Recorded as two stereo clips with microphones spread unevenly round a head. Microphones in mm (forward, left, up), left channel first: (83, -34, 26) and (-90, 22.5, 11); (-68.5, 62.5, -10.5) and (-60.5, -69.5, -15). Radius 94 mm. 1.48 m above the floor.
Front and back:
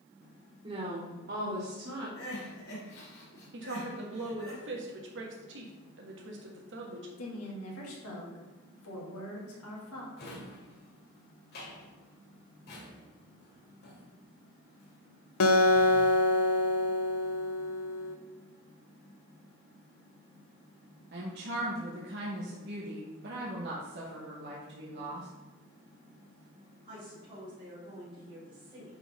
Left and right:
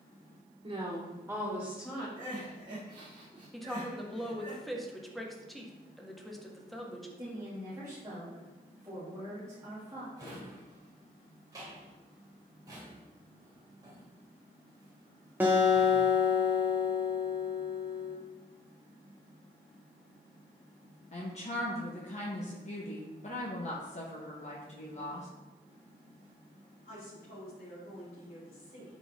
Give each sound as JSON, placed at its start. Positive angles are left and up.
{"t": 0.6, "sound": "a woman speaking", "azimuth_deg": -135, "distance_m": 1.4}
{"t": 2.2, "sound": "crying", "azimuth_deg": -25, "distance_m": 3.5}
{"t": 3.5, "sound": "a woman speaking", "azimuth_deg": -175, "distance_m": 1.6}
{"t": 7.2, "sound": "a woman speaking", "azimuth_deg": -10, "distance_m": 2.5}
{"t": 10.2, "sound": "a drawer", "azimuth_deg": -20, "distance_m": 1.8}
{"t": 15.4, "sound": "a guitar", "azimuth_deg": -5, "distance_m": 0.7}
{"t": 21.1, "sound": "a woman speaking", "azimuth_deg": 125, "distance_m": 1.3}
{"t": 26.9, "sound": "a woman speaking", "azimuth_deg": 110, "distance_m": 3.5}